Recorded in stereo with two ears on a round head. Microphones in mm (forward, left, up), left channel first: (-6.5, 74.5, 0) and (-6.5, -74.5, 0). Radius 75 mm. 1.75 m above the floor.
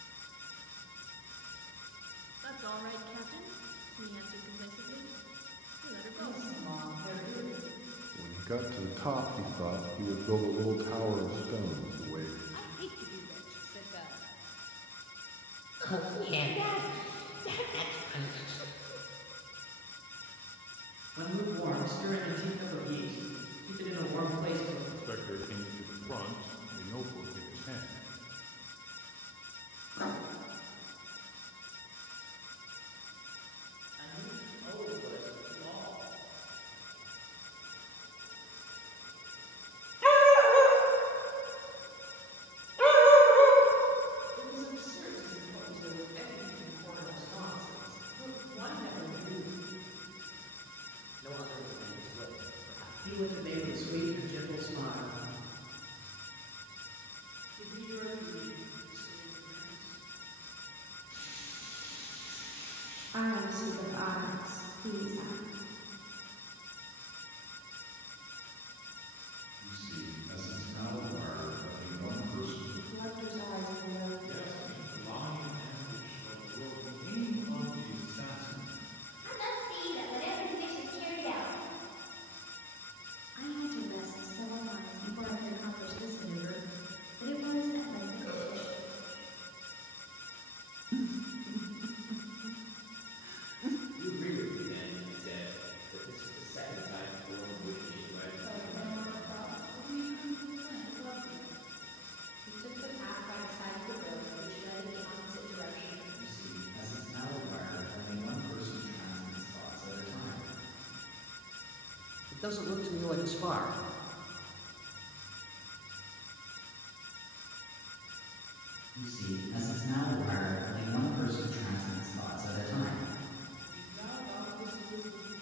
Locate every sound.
2.4 s a woman speaking: 70° right (ahead or behind), 0.6 m
6.2 s a woman speaking: 45° right (ahead or behind), 2.5 m
8.2 s a man speaking: 20° right (ahead or behind), 0.6 m
12.5 s a woman speaking: 35° left (ahead or behind), 0.5 m
15.8 s laughter: 30° left (ahead or behind), 0.5 m
21.2 s a man speaking: 65° right (ahead or behind), 2 m
24.9 s a man speaking: 10° left (ahead or behind), 0.6 m
29.9 s writing: 80° left, 0.7 m
34.0 s a man speaking: 55° right (ahead or behind), 1.8 m
40.0 s a dog barking: 5° left (ahead or behind), 1.2 m
44.4 s a woman speaking: 5° right (ahead or behind), 3 m
51.2 s a man speaking: 10° left (ahead or behind), 1.3 m
53.0 s a man speaking: 55° right (ahead or behind), 2.0 m
57.6 s a woman speaking: 55° right (ahead or behind), 2.5 m
61.1 s a running tap: 15° left (ahead or behind), 2 m
63.1 s a woman speaking: 25° right (ahead or behind), 1.0 m
69.6 s a man speaking: 75° right (ahead or behind), 2.5 m
72.7 s a woman speaking: 35° left (ahead or behind), 1.3 m
74.2 s a man speaking: 30° left (ahead or behind), 2.5 m
76.8 s a man speaking: 60° left (ahead or behind), 1.4 m
79.2 s a woman speaking: 40° left (ahead or behind), 2.5 m
83.3 s a woman speaking: 75° left (ahead or behind), 1.1 m
88.2 s a bird: 15° left (ahead or behind), 1.8 m
90.9 s a giggle: 20° right (ahead or behind), 0.6 m
94.0 s a man speaking: 55° left (ahead or behind), 1.7 m
98.4 s a woman speaking: 5° left (ahead or behind), 2.0 m
102.5 s a woman speaking: 20° left (ahead or behind), 2 m
106.2 s a man speaking: 30° left (ahead or behind), 2.5 m
112.3 s a man speaking: 5° left (ahead or behind), 0.8 m
119.0 s a man speaking: 85° left, 3 m
123.7 s a woman speaking: 40° right (ahead or behind), 1.3 m